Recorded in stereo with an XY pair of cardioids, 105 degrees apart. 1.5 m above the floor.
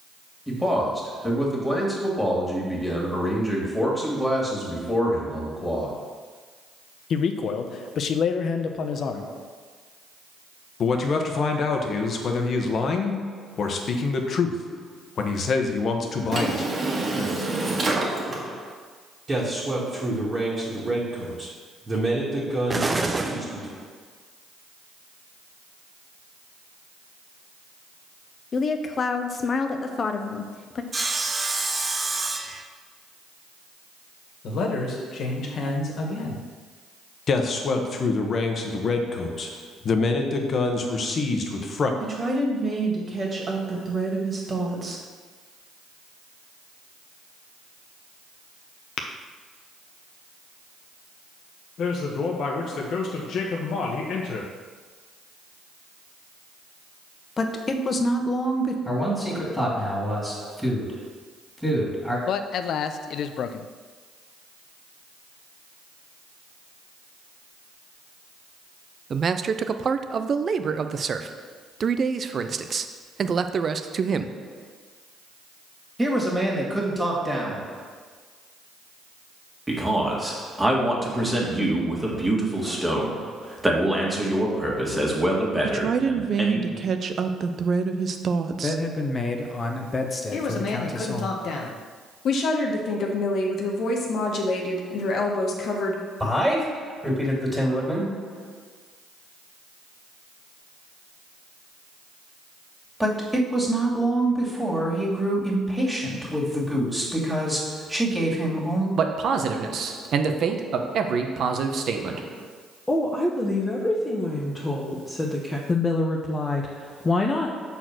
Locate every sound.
0.5 s a man speaking: 5° left, 2.5 m
7.1 s a man speaking: 60° left, 0.8 m
10.8 s a man speaking: 50° left, 1.2 m
16.3 s a drawer: 35° right, 1.8 m
19.3 s a man speaking: 25° right, 2 m
22.7 s an explosion: 20° right, 0.7 m
28.5 s a woman speaking: 40° left, 0.9 m
30.9 s sawing: 25° right, 0.8 m
34.4 s a man speaking: 60° left, 1.9 m
37.3 s a man speaking: 45° left, 1.2 m
42.0 s a woman speaking: 35° right, 2 m
49.0 s tapping: 60° left, 0.9 m
51.8 s a man speaking: 60° left, 1.1 m
57.4 s a woman speaking: 35° left, 1.1 m
58.9 s a man speaking: straight ahead, 3 m
62.3 s a man speaking: 65° left, 0.6 m
69.1 s a man speaking: 40° right, 0.6 m
76.0 s a man speaking: 10° right, 2.5 m
79.7 s a man speaking: 10° right, 2 m
85.6 s a woman speaking: 45° right, 0.6 m
88.6 s a man speaking: 35° left, 0.9 m
90.3 s a man speaking: 65° left, 1.3 m
92.2 s a woman speaking: 60° left, 1.5 m
96.2 s a man speaking: straight ahead, 2.5 m
103.0 s a woman speaking: 10° right, 2.5 m
109.0 s a man speaking: 55° right, 1.1 m
112.9 s a woman speaking: 15° left, 1.3 m
115.7 s a woman speaking: 30° left, 0.7 m